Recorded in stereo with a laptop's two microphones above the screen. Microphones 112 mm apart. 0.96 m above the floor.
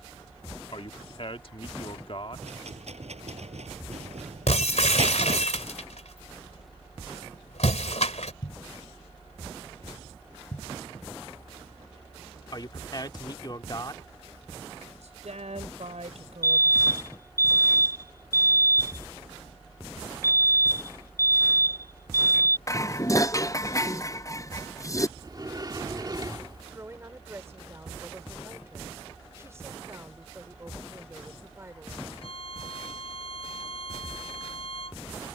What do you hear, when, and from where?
0.7 s a man speaking: 55° left (ahead or behind)
2.4 s a rattle: 75° right (ahead or behind)
4.5 s breaking glass: 80° left
8.4 s a thud: 40° left (ahead or behind)
12.5 s a man speaking: 40° left (ahead or behind)
15.0 s a woman speaking: 85° right
16.4 s a fire alarm: 25° left (ahead or behind)
22.7 s dishes clattering: 30° left (ahead or behind)
25.2 s a sliding door: 40° right (ahead or behind)
26.7 s a woman speaking: 25° right (ahead or behind)
32.2 s a violin: 60° left (ahead or behind)